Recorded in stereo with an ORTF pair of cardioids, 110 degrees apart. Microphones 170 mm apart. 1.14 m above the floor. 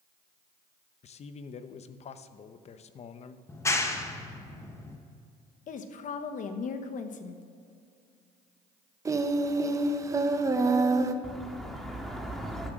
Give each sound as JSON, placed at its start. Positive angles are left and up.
{"t": 1.0, "sound": "a man speaking", "azimuth_deg": 40, "distance_m": 0.7}
{"t": 3.5, "sound": "a clap", "azimuth_deg": 15, "distance_m": 1.0}
{"t": 5.7, "sound": "a woman speaking", "azimuth_deg": 50, "distance_m": 1.1}
{"t": 9.1, "sound": "singing", "azimuth_deg": -20, "distance_m": 0.8}
{"t": 11.2, "sound": "a bird", "azimuth_deg": 0, "distance_m": 1.3}